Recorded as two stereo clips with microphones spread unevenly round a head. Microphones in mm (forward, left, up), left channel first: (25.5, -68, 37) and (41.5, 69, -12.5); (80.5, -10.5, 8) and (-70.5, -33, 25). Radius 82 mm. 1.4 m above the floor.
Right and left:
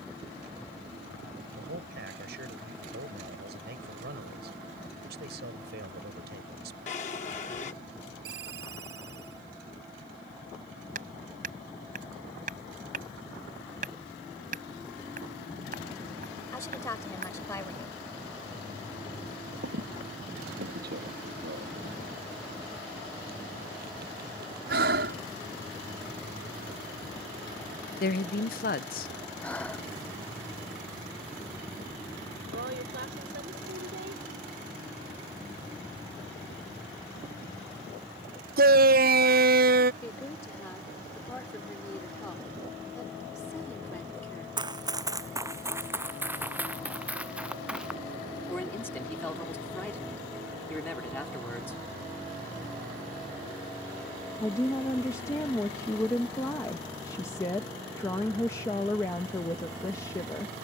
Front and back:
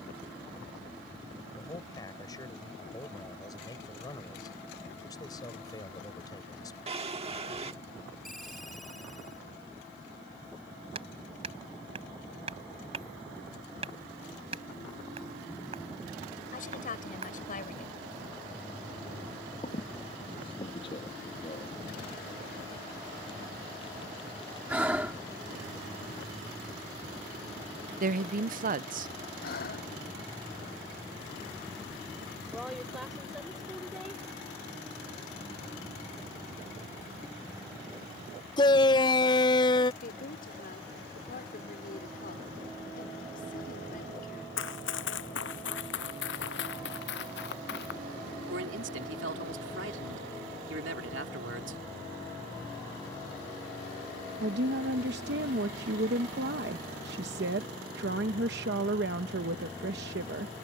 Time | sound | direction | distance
1.6 | a man speaking | 80° left | ?
6.9 | a drawer | 125° right | ?
8.2 | a ringtone | 100° left | ?
10.9 | hammering | 130° left | ?
16.5 | a woman speaking | 30° right | ?
19.6 | a squeak | 70° left | ?
24.7 | breathing | 110° left | ?
28.0 | a woman speaking | 135° right | ?
29.4 | breathing | 20° right | ?
32.5 | a woman speaking | 100° left | ?
38.6 | a shout | 75° left | ?
40.0 | a woman speaking | 25° right | ?
44.6 | running footsteps | 20° left | ?
48.5 | a man speaking | 175° right | ?
54.4 | a woman speaking | 165° right | ?